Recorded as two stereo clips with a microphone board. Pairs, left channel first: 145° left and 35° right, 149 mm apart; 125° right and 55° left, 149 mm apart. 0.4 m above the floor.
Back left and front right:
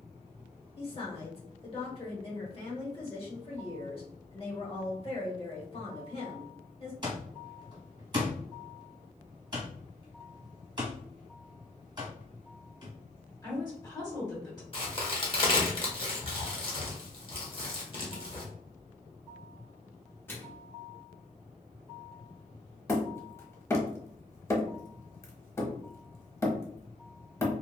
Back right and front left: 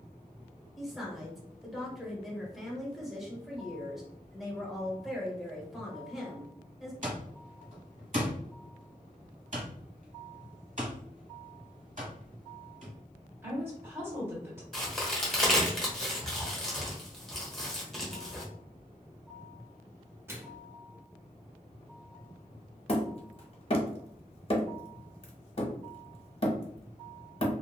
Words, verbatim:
Besides, the doctor had been her family physician for years, and they were all very, very fond of him. As I was puzzled at the time.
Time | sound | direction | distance
0.8 | a woman speaking | 145° left | 1.2 m
7.0 | an alarm clock | 25° left | 1.2 m
13.4 | a woman speaking | 115° left | 1.5 m
14.7 | a crack | 150° left | 0.9 m
20.3 | a microwave | 100° left | 0.6 m
22.9 | hammering | 150° right | 0.6 m